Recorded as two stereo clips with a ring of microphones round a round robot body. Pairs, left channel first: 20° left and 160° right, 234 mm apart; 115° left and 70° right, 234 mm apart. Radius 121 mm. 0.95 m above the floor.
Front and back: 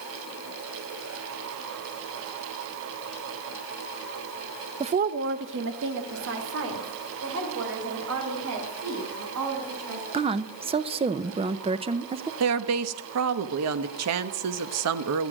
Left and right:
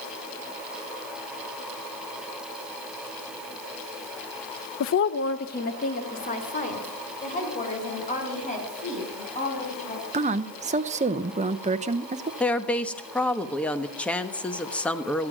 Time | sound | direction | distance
4.8 | a woman speaking | 135° left | 0.5 m
10.1 | a woman speaking | 105° right | 0.7 m
12.4 | a woman speaking | 165° right | 1.1 m